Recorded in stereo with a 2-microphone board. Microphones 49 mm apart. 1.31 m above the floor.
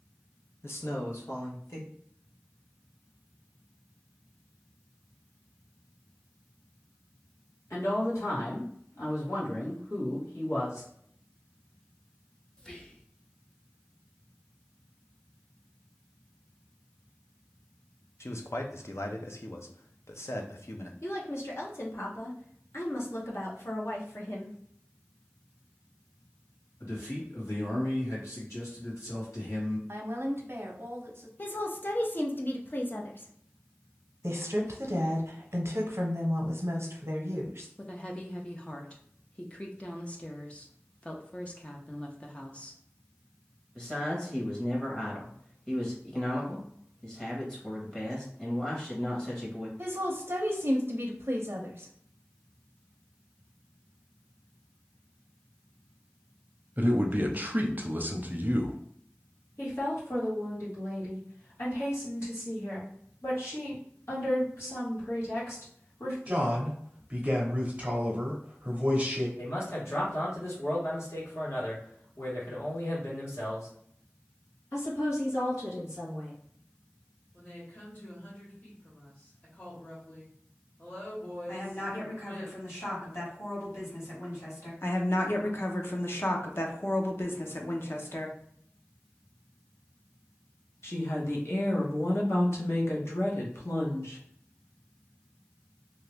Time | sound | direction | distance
0.6 | a man speaking | 60° left (ahead or behind) | 0.7 m
7.7 | a man speaking | 80° left | 1.8 m
12.6 | whispering | 20° left (ahead or behind) | 0.7 m
18.2 | a man speaking | 70° left (ahead or behind) | 0.5 m
21.0 | a woman speaking | 60° left (ahead or behind) | 0.8 m
26.8 | a man speaking | 85° left | 1.8 m
29.9 | a woman speaking | 55° right (ahead or behind) | 0.7 m
31.4 | a woman speaking | 45° left (ahead or behind) | 0.6 m
34.2 | a woman speaking | 65° right (ahead or behind) | 0.8 m
37.8 | a woman speaking | 25° left (ahead or behind) | 0.6 m
43.8 | a man speaking | 20° left (ahead or behind) | 1.3 m
49.8 | a woman speaking | 55° right (ahead or behind) | 0.5 m
56.8 | a man speaking | 40° right (ahead or behind) | 0.6 m
59.6 | a woman speaking | 65° left (ahead or behind) | 1.7 m
66.3 | a man speaking | 30° right (ahead or behind) | 0.8 m
69.4 | a man speaking | 75° left (ahead or behind) | 1.3 m
74.7 | a woman speaking | 75° left (ahead or behind) | 1.3 m
77.3 | a woman speaking | 35° left (ahead or behind) | 1.2 m
81.5 | a woman speaking | 65° left (ahead or behind) | 1.5 m
84.8 | a woman speaking | 55° left (ahead or behind) | 0.7 m
90.8 | a woman speaking | 65° left (ahead or behind) | 0.9 m